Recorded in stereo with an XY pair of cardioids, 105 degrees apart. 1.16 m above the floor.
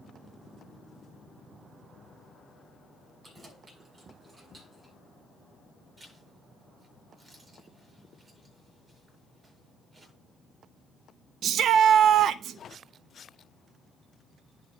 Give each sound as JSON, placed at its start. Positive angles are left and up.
{"t": 3.2, "sound": "keys jangling", "azimuth_deg": -30, "distance_m": 6.0}
{"t": 6.0, "sound": "a zipper", "azimuth_deg": -25, "distance_m": 6.5}
{"t": 11.4, "sound": "a shout", "azimuth_deg": -60, "distance_m": 0.9}